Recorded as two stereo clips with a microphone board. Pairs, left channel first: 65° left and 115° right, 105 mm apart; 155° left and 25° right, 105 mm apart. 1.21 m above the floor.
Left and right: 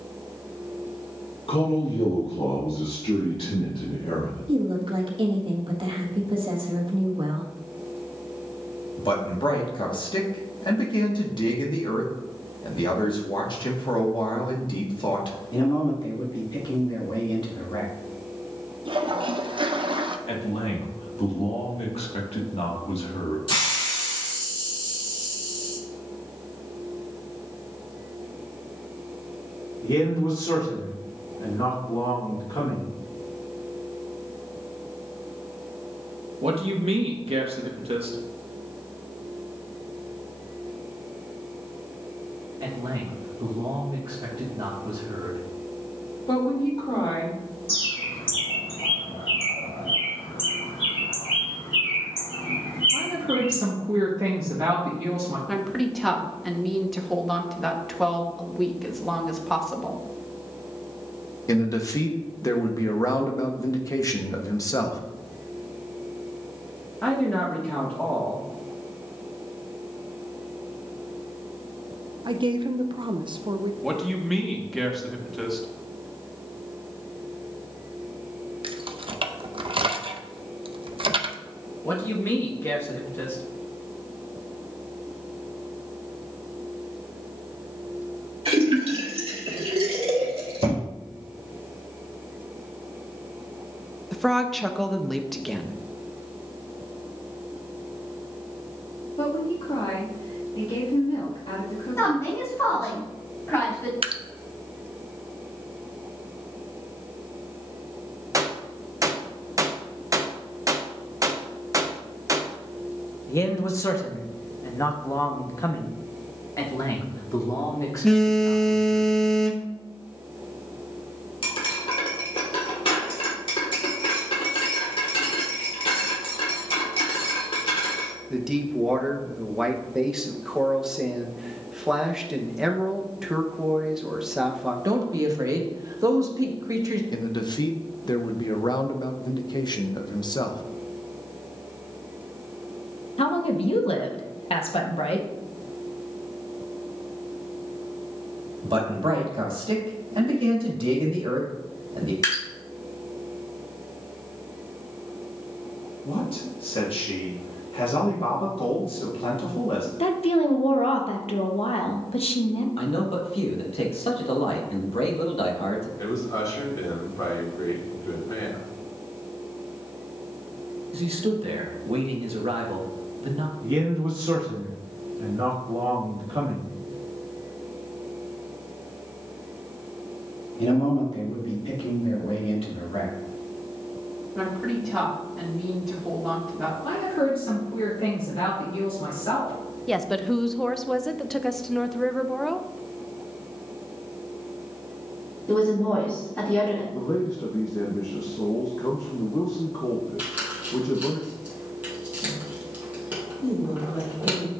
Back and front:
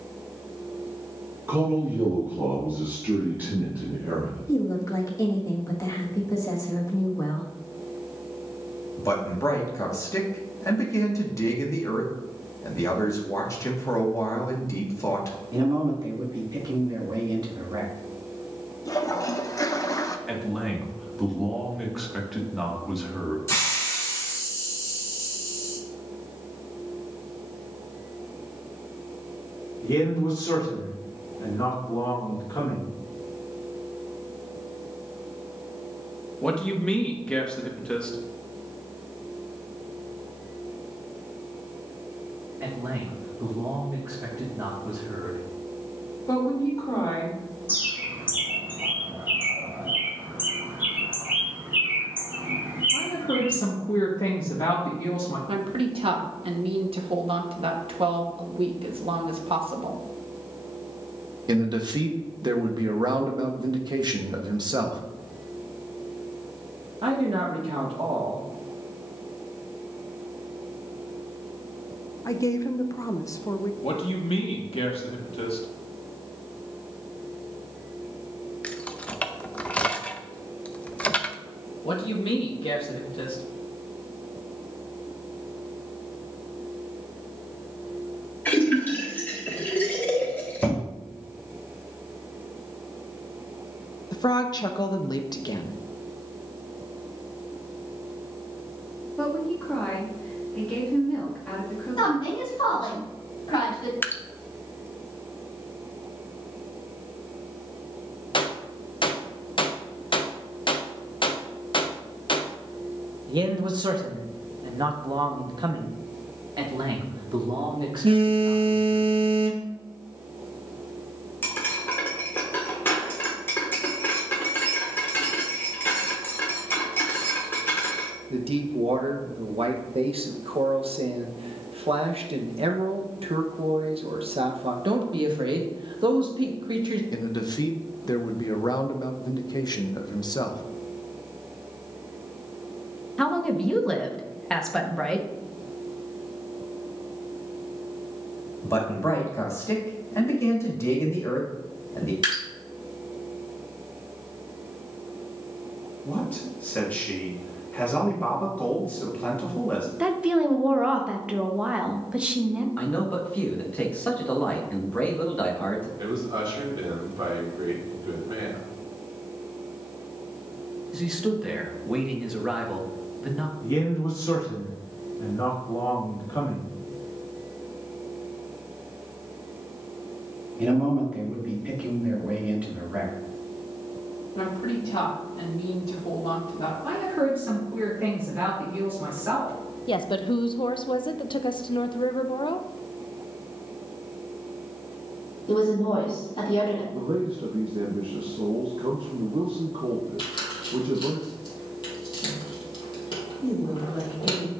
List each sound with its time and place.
1.5 s a man speaking: 45° left, 1.3 m; by 4.4 s 50° left, 5 m
4.5 s a woman speaking: 145° right, 1.7 m
9.0 s a man speaking: 100° left, 1.6 m
15.5 s a man speaking: 25° left, 1.8 m
18.9 s a toilet flushing: 145° right, 0.6 m
20.3 s a man speaking: 65° left, 1.8 m
23.5 s a hiss: 95° left, 3.5 m
29.8 s a man speaking: 100° left, 3 m
36.4 s a man speaking: 120° right, 1.4 m
42.6 s a man speaking: 85° right, 1.6 m
46.3 s a woman speaking: 105° left, 3 m
47.7 s a bird: 50° left, 2 m
52.9 s a woman speaking: 170° right, 1.3 m
55.5 s a woman speaking: 25° right, 1.1 m
61.5 s a man speaking: 15° left, 1.0 m
67.0 s a man speaking: 10° right, 1.3 m
72.2 s a woman speaking: 145° right, 0.6 m
73.8 s a man speaking: 155° left, 1.4 m
78.6 s keys jangling: 125° right, 0.5 m
81.8 s a man speaking: 135° left, 1.4 m
88.5 s a splash: 130° right, 1.8 m
90.6 s an explosion: 55° left, 3 m
94.1 s a woman speaking: 155° left, 0.7 m
99.2 s a woman speaking: 80° left, 2 m
102.0 s a woman speaking: 130° left, 3 m
104.0 s dripping: 135° right, 0.5 m
108.3 s a gunshot: 170° right, 0.7 m
113.3 s a man speaking: 10° left, 1.0 m
116.6 s a man speaking: 15° left, 1.6 m
118.0 s a phone buzzing: 20° right, 0.7 m
121.4 s cutlery clinking: 90° left, 1.7 m
128.3 s a man speaking: 30° right, 1.0 m
134.8 s a woman speaking: 60° right, 1.1 m
137.1 s a man speaking: 110° left, 0.7 m
143.2 s a woman speaking: 75° left, 1.1 m
148.6 s a man speaking: 140° right, 2 m
152.2 s dripping: 15° left, 3.5 m
156.1 s a man speaking: 85° left, 1.3 m
160.0 s a woman speaking: 55° left, 1.0 m
162.8 s a man speaking: 85° left, 1.4 m
166.0 s a man speaking: 15° left, 2 m
170.9 s a man speaking: 105° right, 1.4 m
173.6 s a man speaking: 150° right, 1.8 m
180.6 s a man speaking: 55° left, 2.5 m
184.3 s a woman speaking: 165° left, 1.9 m
186.8 s a woman speaking: 45° left, 3 m
189.9 s a woman speaking: 155° left, 0.5 m
195.5 s a woman speaking: 140° left, 2.5 m
196.9 s a man speaking: 10° left, 0.9 m
200.2 s a squeak: 175° left, 2.5 m
203.4 s a woman speaking: 35° left, 3 m